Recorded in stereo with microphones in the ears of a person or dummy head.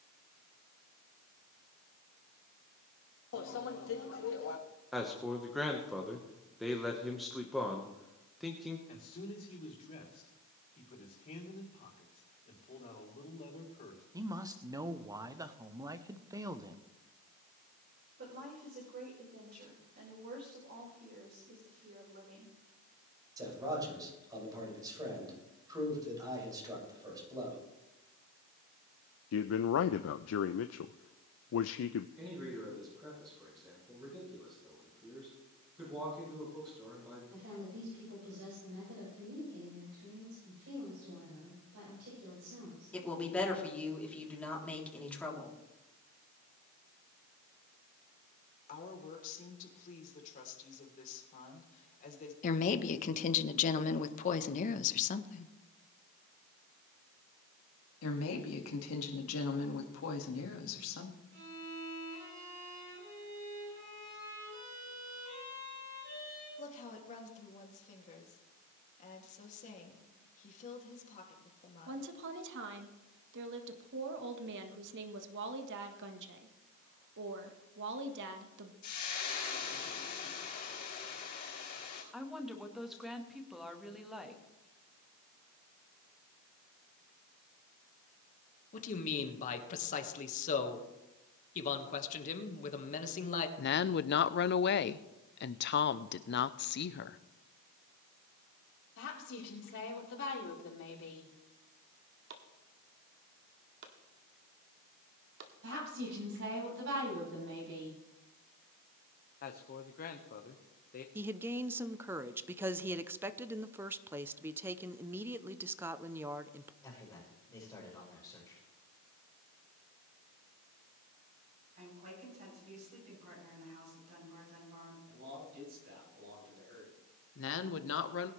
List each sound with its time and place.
3.3 s a microwave: 75° left (ahead or behind), 1.5 m
4.9 s a man speaking: centre (ahead or behind), 1.2 m
8.9 s a man speaking: 45° left (ahead or behind), 3 m
14.1 s a man speaking: 15° right (ahead or behind), 0.7 m
18.2 s a woman speaking: 45° right (ahead or behind), 5 m
23.4 s a man speaking: 25° right (ahead or behind), 6 m
29.3 s a man speaking: 75° left (ahead or behind), 0.5 m
32.2 s a man speaking: 25° right (ahead or behind), 8.5 m
37.3 s a woman speaking: 70° right (ahead or behind), 8 m
42.9 s a woman speaking: 5° left (ahead or behind), 3 m
48.7 s a woman speaking: 40° left (ahead or behind), 3 m
52.4 s a woman speaking: 40° left (ahead or behind), 1.0 m
58.0 s a woman speaking: 85° left, 1.9 m
61.3 s a violin: 65° right (ahead or behind), 8 m
66.6 s a woman speaking: 40° left (ahead or behind), 2.5 m
71.9 s a woman speaking: 70° right (ahead or behind), 1.3 m
78.8 s frying: 50° left (ahead or behind), 3 m
82.1 s a woman speaking: 5° left (ahead or behind), 1.4 m
88.7 s a man speaking: 40° left (ahead or behind), 1.5 m
93.6 s a woman speaking: 50° left (ahead or behind), 0.6 m
99.0 s a woman speaking: 70° left (ahead or behind), 4 m
102.3 s chopping: 65° right (ahead or behind), 1.4 m
105.6 s a woman speaking: 75° right (ahead or behind), 9 m
109.4 s a man speaking: 50° left (ahead or behind), 1.2 m
111.2 s a woman speaking: 15° right (ahead or behind), 0.6 m
116.8 s a man speaking: 10° left (ahead or behind), 5.5 m
121.8 s a woman speaking: 45° right (ahead or behind), 9 m
125.1 s a man speaking: 55° right (ahead or behind), 8.5 m
127.3 s a woman speaking: 65° left (ahead or behind), 1.1 m